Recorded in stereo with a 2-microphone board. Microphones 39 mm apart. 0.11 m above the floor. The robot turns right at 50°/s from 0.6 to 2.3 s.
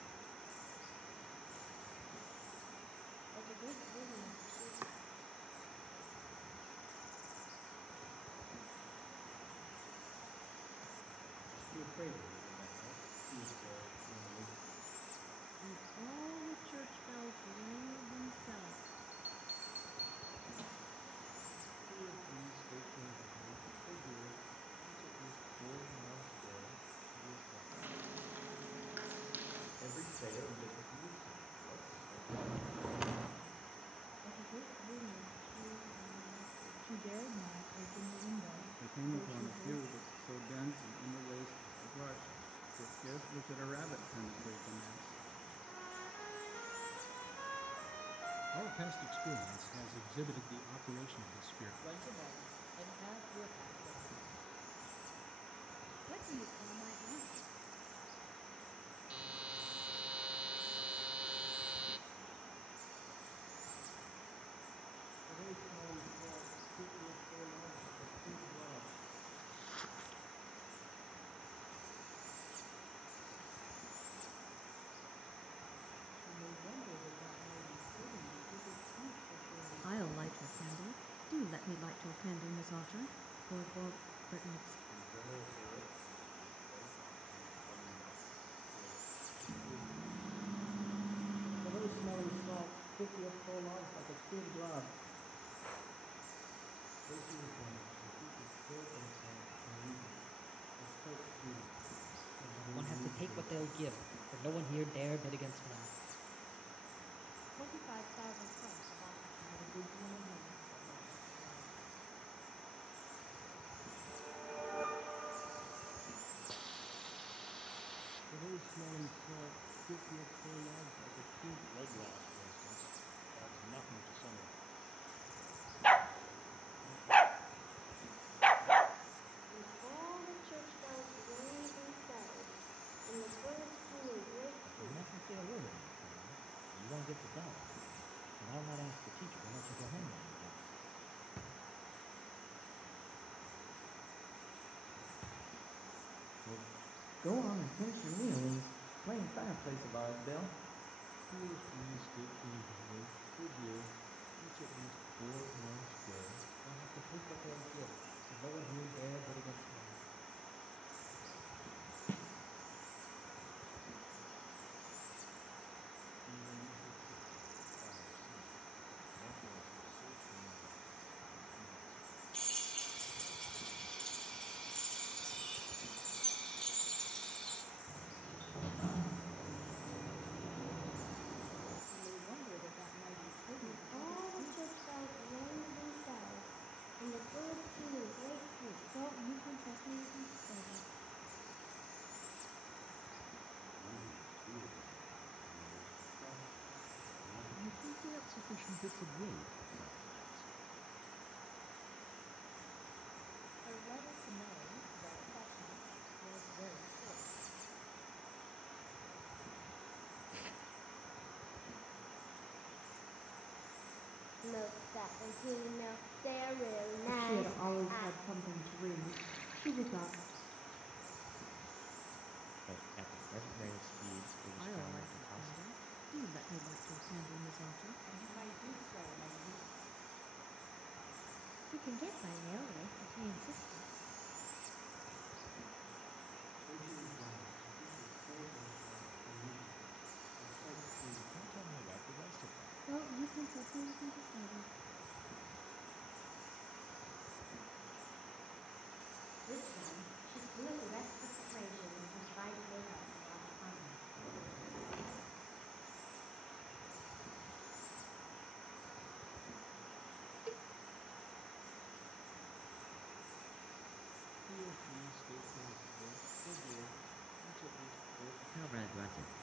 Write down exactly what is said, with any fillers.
Okay, good, good enough. So, Your favorite, Rebecca, is there one which and all the church bells ring themselves. Will you please take me down the hill into a farmhouse there near Hobart? Every tale that you tell I want to hear. Okay, good, good enough. So, um, let's say she dared not open the window, They came for upon she a hill heard. that's so dense and interlaced with the brush that scarcely could a rabbit penetrate the nest. Our past experience has exhibited the operation of this spirit. Once again, and have your hat ready. What do you call my aunt? The race hound called Tityrus forlorn for sweet love. You may wonder that that mighty city is a seat for fairy I'll light her fairies. candle. Do let me light your candle, Miss Archer. For, for, for it's And General Phillips is quite often coming up with improvements. The rose smelling salt Tityrus forlorn for sweet love. Tracy informs that he could kill insects uneasily. It's quite sweet. Nobody One has to needs take what they'll give, for no one here dare bid against one. Twenty-five thousand francs to buy another good deal of money, but no such luck. The rose smelling salt Tityrus forlorn for sweet. Red glass, for instance, adds nothing to sunlight. And all the church bells ring themselves, and the birds sing in great But you flutes. mustn't say a word about it, Caroline, or you won't get the doll. And I'll not ask the teacher to let you go home without a doll. Well, go on and finish your meal in this plain fireplace of ours, Bill. Will you please take me down the hill into a farmhouse there? One has to take what they'll give, for no one here dare bid against one. Even the church requires singing. No voice is so changing as the Master's. You may wonder that that mighty city And is all the church bells ring themselves, and the birds sing in great flutes. Well, you can trust me with these orders. One needs two of them in order to crush them. And Do you think we have sufficient bits of rope, Madame Mask? Her letter to Mary, though affectionate, was very short. Most certainly, no, they're real nice. She had always had something to read. She was up. But at the present rate of speeds, it was I'll found light your impossible. candle. Do let me light your candle, Miss Archer. And you may do so, my niece. You can get by railway if he insisted. Tracy informs that he could kill insects uneasily. That's quite sweet. Don't tell me about the rest of them. Well, you can trust me with these orders. This time, she's full of the rest of the phrases and tried to make up for lost time. Will you please take me down the hill into a fort? Comrade Roger,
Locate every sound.
3.4 s a woman speaking: 5° left (ahead or behind), 4 m
4.8 s chopping: 55° right (ahead or behind), 2 m
11.5 s a man speaking: 5° left (ahead or behind), 6 m
15.6 s a woman speaking: centre (ahead or behind), 1.5 m
18.9 s a bell: 45° right (ahead or behind), 2.5 m
21.9 s a man speaking: 15° right (ahead or behind), 4.5 m
27.7 s dripping: 50° right (ahead or behind), 3 m
29.8 s a man speaking: 80° left, 7 m
32.3 s a bell: 10° right (ahead or behind), 5.5 m
34.2 s a woman speaking: 15° right (ahead or behind), 4 m
36.8 s a woman speaking: 45° right (ahead or behind), 2.5 m
38.8 s a man speaking: 15° left (ahead or behind), 1.7 m
45.7 s a trumpet: 50° left (ahead or behind), 5 m
48.5 s a man speaking: 20° right (ahead or behind), 1.3 m
51.8 s a woman speaking: 15° right (ahead or behind), 3 m
56.1 s a woman speaking: 20° right (ahead or behind), 2.5 m
59.1 s a buzzer: 35° right (ahead or behind), 1.4 m
65.3 s a man speaking: 60° left (ahead or behind), 5 m
69.3 s a zipper: 25° left (ahead or behind), 1.4 m
76.2 s a woman speaking: 30° left (ahead or behind), 4 m
79.8 s a woman speaking: 20° left (ahead or behind), 1.2 m
84.9 s a man speaking: 80° left, 7.5 m
89.4 s a microwave: 20° right (ahead or behind), 0.9 m
91.6 s a man speaking: 60° left (ahead or behind), 4 m
95.6 s breathing: 40° left (ahead or behind), 5 m
97.1 s a man speaking: 55° left (ahead or behind), 5.5 m
102.8 s a man speaking: centre (ahead or behind), 2 m
107.6 s a woman speaking: 40° left (ahead or behind), 3 m
109.4 s a woman speaking: 80° left, 6 m
114.1 s a whoosh: 15° right (ahead or behind), 2.0 m
116.5 s a hiss: 5° left (ahead or behind), 2.5 m
118.3 s a man speaking: 5° left (ahead or behind), 1.4 m
121.7 s a man speaking: 35° left (ahead or behind), 3 m
125.8 s a dog barking: 30° left (ahead or behind), 0.6 m
129.5 s a woman speaking: 20° right (ahead or behind), 4 m
134.7 s a man speaking: 50° right (ahead or behind), 2.5 m
141.4 s a drawer: 15° left (ahead or behind), 2.5 m
146.4 s a man speaking: 70° left (ahead or behind), 4 m
151.3 s a man speaking: 10° right (ahead or behind), 4 m
156.6 s a man speaking: 65° left (ahead or behind), 4 m
162.1 s a snare drum: 50° left (ahead or behind), 2 m
166.3 s a man speaking: 35° left (ahead or behind), 5 m
172.3 s a drill: 20° left (ahead or behind), 3 m
177.9 s a sliding door: 45° left (ahead or behind), 0.8 m
181.9 s a woman speaking: 15° left (ahead or behind), 4 m
183.6 s a woman speaking: 65° left (ahead or behind), 3 m
188.9 s a woman speaking: 65° left (ahead or behind), 3 m
193.8 s a man speaking: 5° left (ahead or behind), 7.5 m
197.6 s a man speaking: 5° right (ahead or behind), 1.4 m
203.7 s a woman speaking: 70° left (ahead or behind), 3.5 m
210.3 s tearing paper: 40° right (ahead or behind), 1.6 m
214.4 s singing: 80° left, 2.5 m
217.1 s a woman speaking: 50° left (ahead or behind), 3.5 m
219.1 s a running tap: 25° left (ahead or behind), 1.3 m
222.7 s a man speaking: 10° left (ahead or behind), 2.5 m
224.6 s a woman speaking: 5° right (ahead or behind), 1.4 m
228.0 s a woman speaking: 15° left (ahead or behind), 6.5 m
231.7 s a woman speaking: 30° right (ahead or behind), 2.0 m
236.7 s a man speaking: 25° right (ahead or behind), 8 m
241.3 s a man speaking: 15° left (ahead or behind), 2 m
242.9 s a woman speaking: 10° right (ahead or behind), 1.8 m
249.5 s a woman speaking: 45° left (ahead or behind), 9 m
254.2 s a bell: 30° left (ahead or behind), 8.5 m
260.5 s a cowbell: 30° right (ahead or behind), 0.9 m
264.5 s a man speaking: 10° left (ahead or behind), 2.5 m
268.4 s a man speaking: centre (ahead or behind), 1.6 m